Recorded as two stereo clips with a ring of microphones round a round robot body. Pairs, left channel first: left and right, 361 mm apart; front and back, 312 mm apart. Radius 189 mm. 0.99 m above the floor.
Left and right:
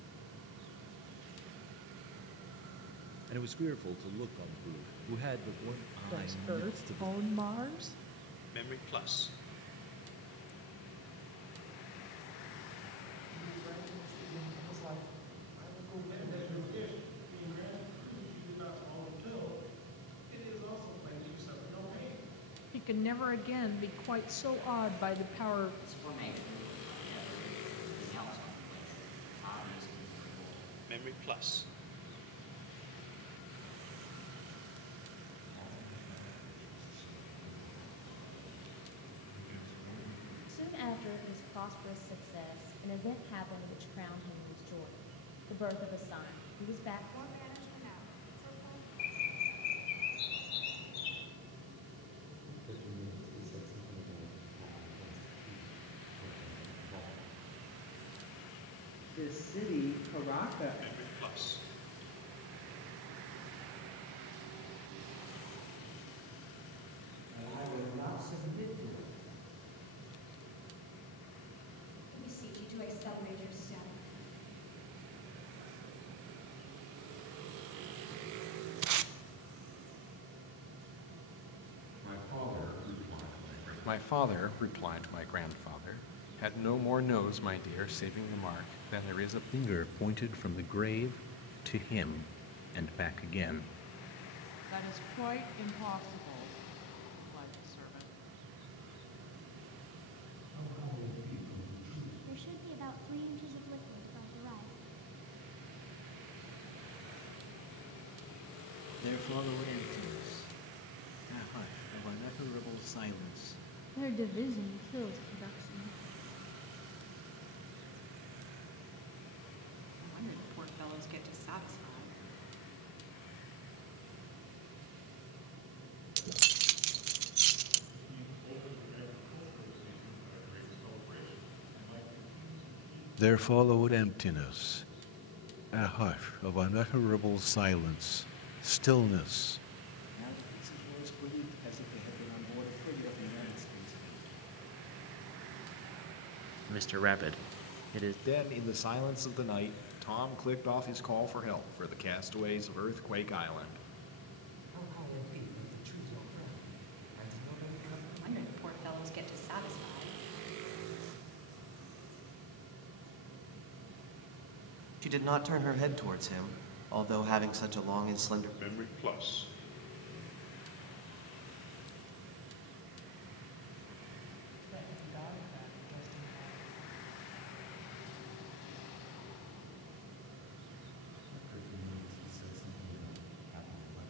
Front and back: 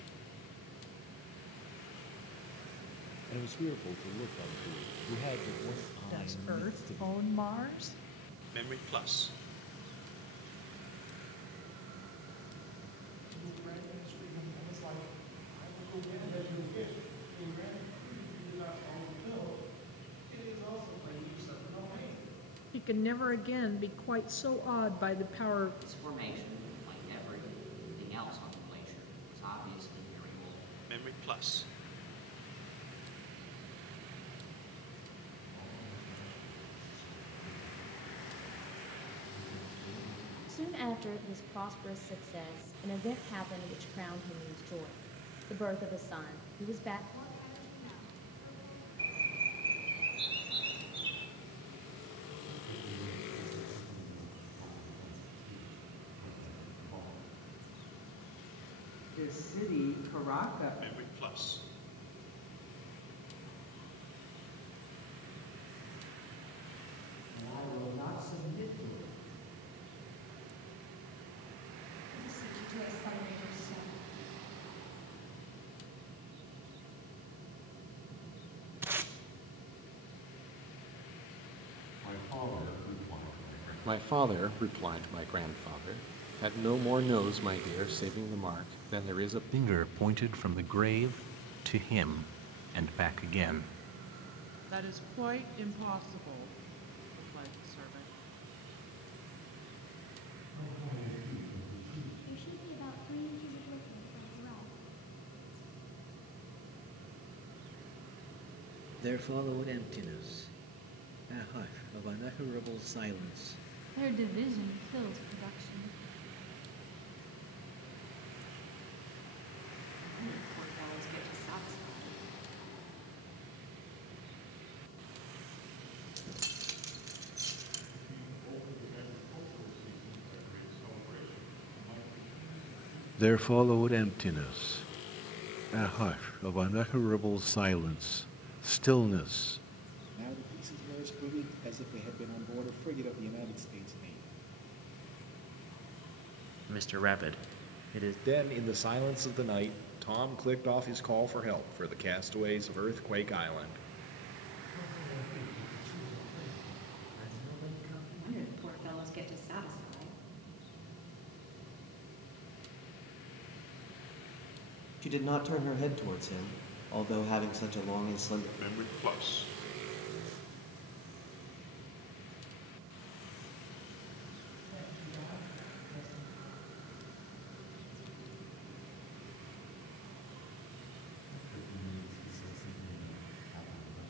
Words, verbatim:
And it was fearful to look unto it. We had but one time Earth, home Mars? Memory Plus. He can never again be quite so awed by the power of this formation, like everything else on the place. It's obvious and cool. Memory Plus. Soon after his prosperous success, an event happened which crowned him with joy. The birth of a son, who was baptized. This city, Caracas. Memory Plus. And I will not submit to it. I seek you to accelerate yourself. My father, replied my, my father, replied my grandfather, had no more nose, my dear, saving the mark, than there is a finger pointed from the grave to him and back again. That is quite impossible, replied the servant. There should be about three inches of liquid from the right. There followed emptiness, a hush of unutterable silence. Their division kills production. Many poor fellows get dissatisfied. There followed emptiness, a hush of unutterable silence, stillness. Now the pieces were as fluid as if they had been on board a frigate of the United States Navy. Mister Rapid, it is then in the silence of the night, Tom clicked off his call for help for the castaways of Earthquake Island. I wonder the poor fellows get dissatisfied. She did not turn her head towards him, although having such a long and slender memory plus.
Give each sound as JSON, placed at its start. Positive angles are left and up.
{"t": 3.3, "sound": "a man speaking", "azimuth_deg": -55, "distance_m": 0.7}
{"t": 6.1, "sound": "a woman speaking", "azimuth_deg": -10, "distance_m": 1.1}
{"t": 8.5, "sound": "a man speaking", "azimuth_deg": 140, "distance_m": 1.2}
{"t": 13.2, "sound": "a man speaking", "azimuth_deg": -170, "distance_m": 6.5}
{"t": 16.1, "sound": "a man speaking", "azimuth_deg": -140, "distance_m": 7.0}
{"t": 22.7, "sound": "a woman speaking", "azimuth_deg": 55, "distance_m": 0.9}
{"t": 25.8, "sound": "a man speaking", "azimuth_deg": 145, "distance_m": 10.0}
{"t": 30.9, "sound": "a man speaking", "azimuth_deg": -150, "distance_m": 0.8}
{"t": 35.4, "sound": "a man speaking", "azimuth_deg": -50, "distance_m": 7.5}
{"t": 40.5, "sound": "a woman speaking", "azimuth_deg": 90, "distance_m": 1.7}
{"t": 47.1, "sound": "a woman speaking", "azimuth_deg": -50, "distance_m": 3.5}
{"t": 49.0, "sound": "a bird", "azimuth_deg": 105, "distance_m": 4.0}
{"t": 52.5, "sound": "a man speaking", "azimuth_deg": -165, "distance_m": 4.5}
{"t": 59.1, "sound": "a woman speaking", "azimuth_deg": 25, "distance_m": 2.5}
{"t": 60.8, "sound": "a man speaking", "azimuth_deg": 40, "distance_m": 3.0}
{"t": 67.3, "sound": "a man speaking", "azimuth_deg": -45, "distance_m": 7.0}
{"t": 72.1, "sound": "a woman speaking", "azimuth_deg": 155, "distance_m": 7.0}
{"t": 78.8, "sound": "tape being pulled", "azimuth_deg": -100, "distance_m": 1.0}
{"t": 82.0, "sound": "a man speaking", "azimuth_deg": -30, "distance_m": 7.5}
{"t": 83.8, "sound": "a man speaking", "azimuth_deg": 105, "distance_m": 1.1}
{"t": 89.5, "sound": "a man speaking", "azimuth_deg": 155, "distance_m": 0.6}
{"t": 94.7, "sound": "a woman speaking", "azimuth_deg": 130, "distance_m": 1.3}
{"t": 100.5, "sound": "a man speaking", "azimuth_deg": -135, "distance_m": 6.0}
{"t": 102.3, "sound": "a woman speaking", "azimuth_deg": -50, "distance_m": 1.9}
{"t": 109.0, "sound": "a man speaking", "azimuth_deg": 125, "distance_m": 1.5}
{"t": 114.0, "sound": "a woman speaking", "azimuth_deg": 170, "distance_m": 1.1}
{"t": 120.0, "sound": "a woman speaking", "azimuth_deg": -135, "distance_m": 1.9}
{"t": 126.2, "sound": "keys jangling", "azimuth_deg": -100, "distance_m": 0.6}
{"t": 127.9, "sound": "a man speaking", "azimuth_deg": -145, "distance_m": 9.0}
{"t": 133.2, "sound": "a man speaking", "azimuth_deg": 85, "distance_m": 0.5}
{"t": 140.1, "sound": "a man speaking", "azimuth_deg": 115, "distance_m": 2.5}
{"t": 146.7, "sound": "a man speaking", "azimuth_deg": -140, "distance_m": 0.7}
{"t": 148.2, "sound": "a man speaking", "azimuth_deg": 130, "distance_m": 1.3}
{"t": 154.7, "sound": "a man speaking", "azimuth_deg": -120, "distance_m": 4.0}
{"t": 158.1, "sound": "a woman speaking", "azimuth_deg": -110, "distance_m": 3.0}
{"t": 165.0, "sound": "a man speaking", "azimuth_deg": -70, "distance_m": 1.6}
{"t": 168.6, "sound": "a man speaking", "azimuth_deg": 30, "distance_m": 1.0}
{"t": 174.7, "sound": "a woman speaking", "azimuth_deg": -115, "distance_m": 6.5}
{"t": 181.3, "sound": "a man speaking", "azimuth_deg": -50, "distance_m": 6.0}